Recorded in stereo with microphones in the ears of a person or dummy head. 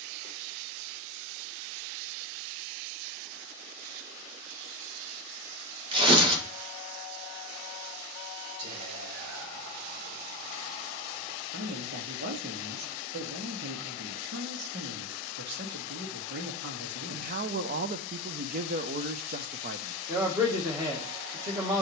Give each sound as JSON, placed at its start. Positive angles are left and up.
{"t": 5.9, "sound": "tearing paper", "side_deg": -35, "distance_m": 2.0}
{"t": 8.6, "sound": "whispering", "side_deg": -70, "distance_m": 4.5}
{"t": 11.5, "sound": "a man speaking", "side_deg": -70, "distance_m": 1.8}
{"t": 17.1, "sound": "a man speaking", "side_deg": -45, "distance_m": 0.7}
{"t": 20.1, "sound": "a man speaking", "side_deg": -20, "distance_m": 1.2}